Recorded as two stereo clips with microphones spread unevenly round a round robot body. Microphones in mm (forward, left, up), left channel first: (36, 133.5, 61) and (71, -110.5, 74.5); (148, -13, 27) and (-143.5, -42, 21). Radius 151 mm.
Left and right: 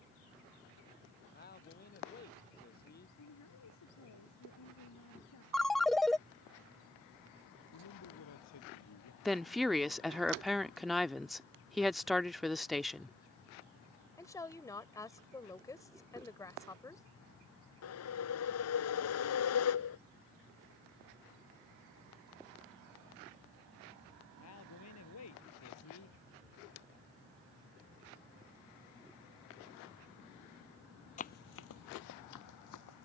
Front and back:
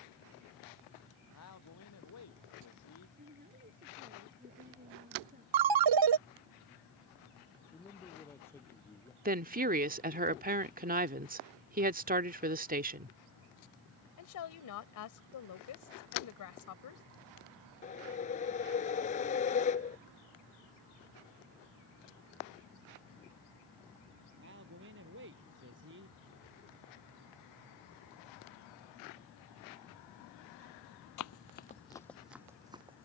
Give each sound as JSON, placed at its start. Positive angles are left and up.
{"t": 1.3, "sound": "a man speaking", "azimuth_deg": 45}
{"t": 3.2, "sound": "a woman speaking", "azimuth_deg": 120}
{"t": 5.5, "sound": "a ringtone", "azimuth_deg": -175}
{"t": 7.7, "sound": "a man speaking", "azimuth_deg": 90}
{"t": 9.2, "sound": "a woman speaking", "azimuth_deg": -175}
{"t": 14.2, "sound": "a woman speaking", "azimuth_deg": 25}
{"t": 17.8, "sound": "a whoosh", "azimuth_deg": 70}
{"t": 24.4, "sound": "a man speaking", "azimuth_deg": 130}
{"t": 31.2, "sound": "running footsteps", "azimuth_deg": 35}